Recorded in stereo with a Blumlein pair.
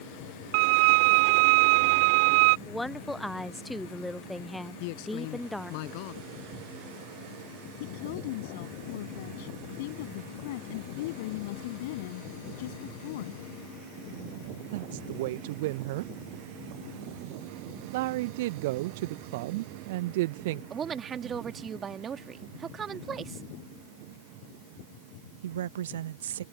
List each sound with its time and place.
0.5 s a violin: 45° right
2.7 s a woman speaking: 5° left
4.8 s a man speaking: 45° left
7.8 s a woman speaking: 50° left
14.7 s a woman speaking: 50° right
20.7 s a woman speaking: 20° right
25.4 s a woman speaking: 60° right